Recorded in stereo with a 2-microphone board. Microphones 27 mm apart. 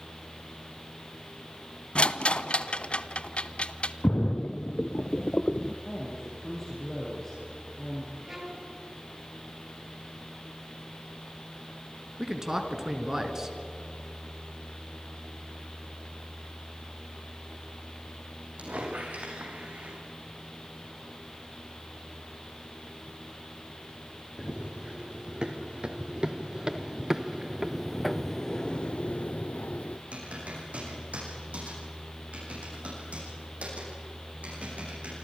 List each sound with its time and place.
1.9 s a rattle: 45° left (ahead or behind), 0.7 m
4.0 s a splash: 55° left (ahead or behind), 0.8 m
5.8 s a woman speaking: 15° left (ahead or behind), 5.5 m
8.2 s a violin: 15° right (ahead or behind), 3.5 m
12.2 s a man speaking: 20° right (ahead or behind), 3.5 m
18.6 s a squeak: 60° right (ahead or behind), 7 m
24.4 s running footsteps: 40° right (ahead or behind), 2.5 m; by 30.0 s 80° left, 1.0 m
30.1 s typing on a keyboard: 65° right (ahead or behind), 9.5 m